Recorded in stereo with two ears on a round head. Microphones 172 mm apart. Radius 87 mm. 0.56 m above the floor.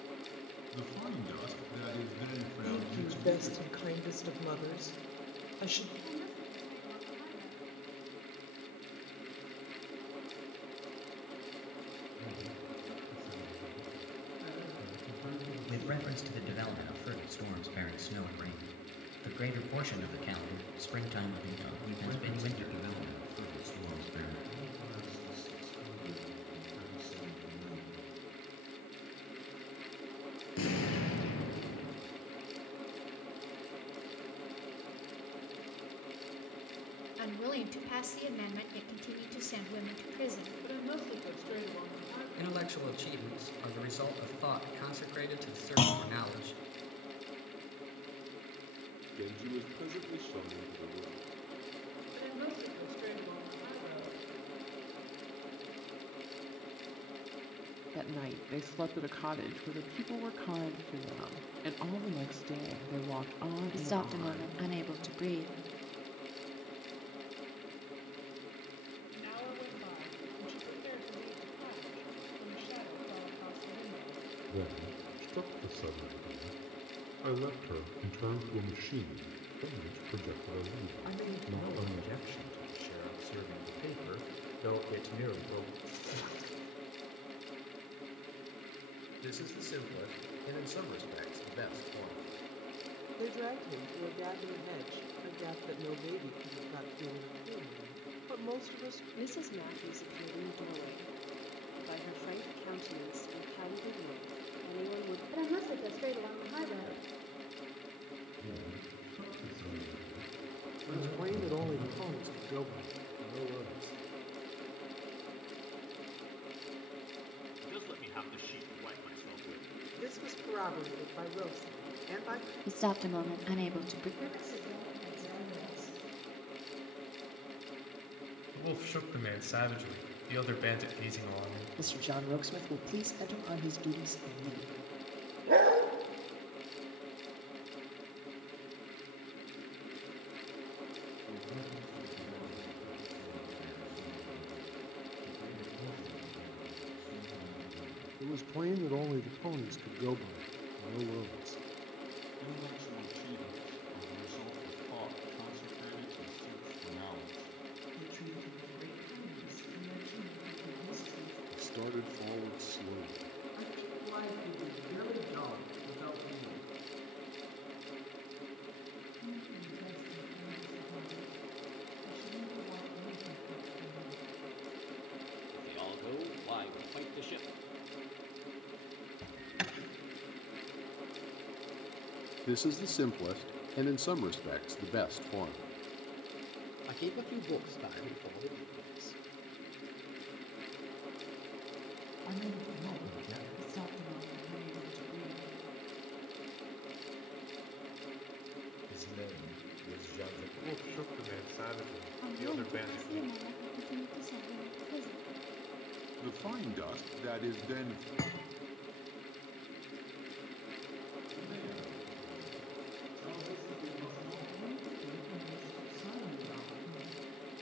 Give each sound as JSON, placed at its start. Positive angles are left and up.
{"t": 0.7, "sound": "a man speaking", "side_deg": 70, "distance_m": 4.0}
{"t": 2.6, "sound": "a woman speaking", "side_deg": 55, "distance_m": 1.9}
{"t": 6.0, "sound": "a woman speaking", "side_deg": 10, "distance_m": 5.5}
{"t": 12.2, "sound": "a man speaking", "side_deg": 20, "distance_m": 6.5}
{"t": 15.7, "sound": "a man speaking", "side_deg": 55, "distance_m": 3.5}
{"t": 21.8, "sound": "a man speaking", "side_deg": 40, "distance_m": 5.5}
{"t": 24.5, "sound": "a man speaking", "side_deg": 5, "distance_m": 7.0}
{"t": 30.6, "sound": "an explosion", "side_deg": 90, "distance_m": 4.0}
{"t": 37.2, "sound": "a woman speaking", "side_deg": 45, "distance_m": 1.9}
{"t": 40.6, "sound": "a woman speaking", "side_deg": 35, "distance_m": 2.5}
{"t": 42.4, "sound": "a man speaking", "side_deg": 70, "distance_m": 2.5}
{"t": 45.8, "sound": "a clunk", "side_deg": 30, "distance_m": 0.6}
{"t": 49.2, "sound": "a man speaking", "side_deg": -30, "distance_m": 1.4}
{"t": 52.2, "sound": "a woman speaking", "side_deg": -65, "distance_m": 3.0}
{"t": 57.9, "sound": "a woman speaking", "side_deg": 0, "distance_m": 0.6}
{"t": 63.7, "sound": "a woman speaking", "side_deg": 5, "distance_m": 0.8}
{"t": 69.2, "sound": "a woman speaking", "side_deg": 35, "distance_m": 2.5}
{"t": 74.5, "sound": "a man speaking", "side_deg": -50, "distance_m": 1.4}
{"t": 81.0, "sound": "a man speaking", "side_deg": 65, "distance_m": 1.5}
{"t": 85.9, "sound": "a splash", "side_deg": 55, "distance_m": 2.0}
{"t": 89.2, "sound": "a man speaking", "side_deg": 65, "distance_m": 2.5}
{"t": 93.2, "sound": "a woman speaking", "side_deg": -20, "distance_m": 1.1}
{"t": 99.2, "sound": "a woman speaking", "side_deg": 35, "distance_m": 1.0}
{"t": 105.3, "sound": "a woman speaking", "side_deg": -15, "distance_m": 1.7}
{"t": 108.4, "sound": "a man speaking", "side_deg": -15, "distance_m": 8.0}
{"t": 110.9, "sound": "a man speaking", "side_deg": -10, "distance_m": 1.5}
{"t": 117.6, "sound": "a man speaking", "side_deg": 10, "distance_m": 1.9}
{"t": 120.0, "sound": "a woman speaking", "side_deg": 0, "distance_m": 2.0}
{"t": 122.7, "sound": "a woman speaking", "side_deg": 5, "distance_m": 1.2}
{"t": 124.2, "sound": "a woman speaking", "side_deg": 0, "distance_m": 10.0}
{"t": 128.6, "sound": "a man speaking", "side_deg": 60, "distance_m": 3.0}
{"t": 131.8, "sound": "a man speaking", "side_deg": -25, "distance_m": 1.2}
{"t": 135.5, "sound": "a dog barking", "side_deg": -55, "distance_m": 3.0}
{"t": 141.3, "sound": "a man speaking", "side_deg": 50, "distance_m": 9.5}
{"t": 148.2, "sound": "a man speaking", "side_deg": -15, "distance_m": 0.6}
{"t": 152.4, "sound": "a man speaking", "side_deg": 25, "distance_m": 3.5}
{"t": 158.0, "sound": "a woman speaking", "side_deg": 10, "distance_m": 5.0}
{"t": 161.5, "sound": "a man speaking", "side_deg": -40, "distance_m": 0.8}
{"t": 163.6, "sound": "a man speaking", "side_deg": 75, "distance_m": 5.5}
{"t": 169.2, "sound": "a woman speaking", "side_deg": 30, "distance_m": 4.5}
{"t": 175.5, "sound": "a man speaking", "side_deg": 40, "distance_m": 1.6}
{"t": 179.2, "sound": "an alarm", "side_deg": -5, "distance_m": 2.5}
{"t": 182.5, "sound": "a man speaking", "side_deg": 25, "distance_m": 0.7}
{"t": 186.9, "sound": "a man speaking", "side_deg": 45, "distance_m": 1.2}
{"t": 192.2, "sound": "a man speaking", "side_deg": 20, "distance_m": 5.0}
{"t": 193.6, "sound": "a woman speaking", "side_deg": 5, "distance_m": 4.5}
{"t": 198.9, "sound": "a man speaking", "side_deg": 15, "distance_m": 2.5}
{"t": 200.6, "sound": "a man speaking", "side_deg": 10, "distance_m": 2.0}
{"t": 202.2, "sound": "a woman speaking", "side_deg": 25, "distance_m": 1.1}
{"t": 206.2, "sound": "a man speaking", "side_deg": -10, "distance_m": 1.1}
{"t": 208.2, "sound": "a thud", "side_deg": 20, "distance_m": 1.4}
{"t": 211.3, "sound": "a man speaking", "side_deg": -10, "distance_m": 6.5}
{"t": 214.5, "sound": "a woman speaking", "side_deg": 15, "distance_m": 4.5}